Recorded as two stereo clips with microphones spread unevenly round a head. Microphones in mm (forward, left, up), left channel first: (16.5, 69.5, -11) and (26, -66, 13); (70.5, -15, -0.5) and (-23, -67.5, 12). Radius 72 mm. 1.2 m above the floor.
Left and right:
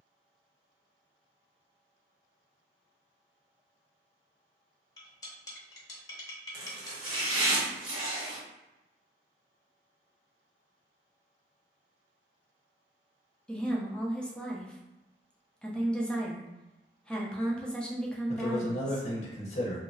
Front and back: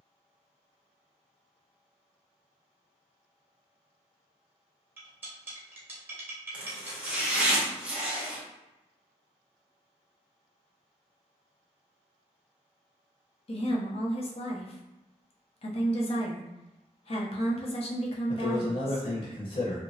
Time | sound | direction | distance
5.0 | cutlery clinking | 160° left | 0.6 m
6.5 | chopping | 70° right | 1.3 m
13.5 | a woman speaking | 15° left | 0.6 m
18.3 | a man speaking | 70° left | 0.8 m